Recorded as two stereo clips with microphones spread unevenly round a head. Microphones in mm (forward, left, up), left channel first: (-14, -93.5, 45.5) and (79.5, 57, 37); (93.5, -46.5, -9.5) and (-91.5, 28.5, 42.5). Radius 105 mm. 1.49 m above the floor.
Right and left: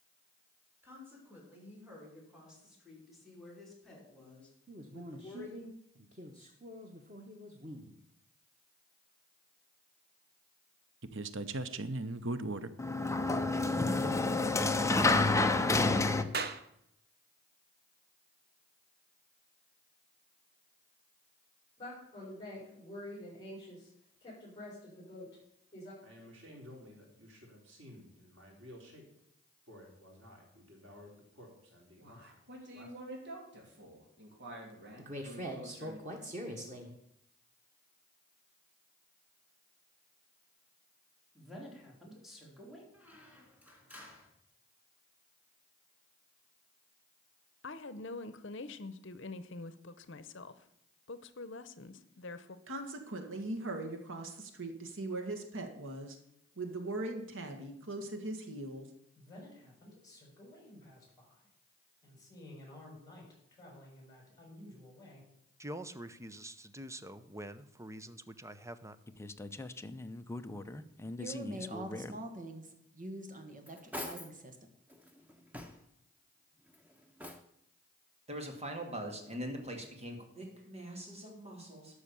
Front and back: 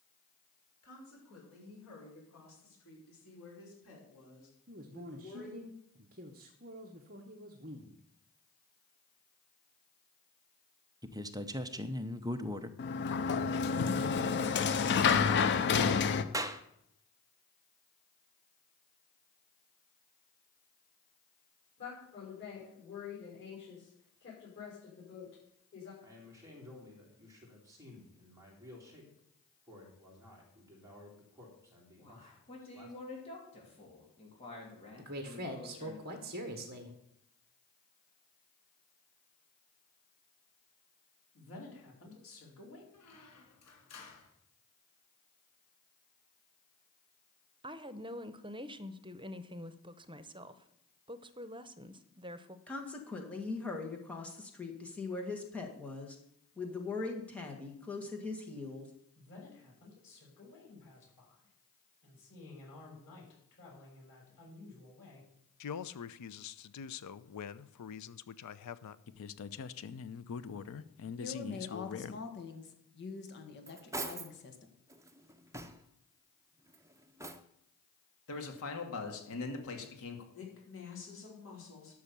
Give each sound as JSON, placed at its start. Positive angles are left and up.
{"t": 0.8, "sound": "a woman speaking", "azimuth_deg": -20, "distance_m": 6.5}
{"t": 4.7, "sound": "a man speaking", "azimuth_deg": 115, "distance_m": 0.9}
{"t": 11.0, "sound": "a man speaking", "azimuth_deg": 85, "distance_m": 0.7}
{"t": 12.8, "sound": "a sliding door", "azimuth_deg": -45, "distance_m": 0.9}
{"t": 16.3, "sound": "a clap", "azimuth_deg": 100, "distance_m": 0.6}
{"t": 21.8, "sound": "a woman speaking", "azimuth_deg": -50, "distance_m": 6.0}
{"t": 26.0, "sound": "a man speaking", "azimuth_deg": 85, "distance_m": 3.5}
{"t": 32.0, "sound": "a man speaking", "azimuth_deg": 40, "distance_m": 3.0}
{"t": 35.0, "sound": "a woman speaking", "azimuth_deg": 110, "distance_m": 1.5}
{"t": 41.4, "sound": "a man speaking", "azimuth_deg": -30, "distance_m": 4.0}
{"t": 42.9, "sound": "a squeak", "azimuth_deg": -25, "distance_m": 2.5}
{"t": 47.6, "sound": "a woman speaking", "azimuth_deg": -145, "distance_m": 0.6}
{"t": 52.7, "sound": "a woman speaking", "azimuth_deg": 60, "distance_m": 1.9}
{"t": 59.1, "sound": "a man speaking", "azimuth_deg": -50, "distance_m": 6.5}
{"t": 65.6, "sound": "a man speaking", "azimuth_deg": -15, "distance_m": 0.7}
{"t": 69.1, "sound": "a man speaking", "azimuth_deg": -45, "distance_m": 0.8}
{"t": 71.2, "sound": "a woman speaking", "azimuth_deg": 15, "distance_m": 1.9}
{"t": 73.7, "sound": "cutlery clinking", "azimuth_deg": 140, "distance_m": 0.6}
{"t": 78.3, "sound": "a man speaking", "azimuth_deg": 0, "distance_m": 2.0}
{"t": 80.3, "sound": "a woman speaking", "azimuth_deg": 0, "distance_m": 4.0}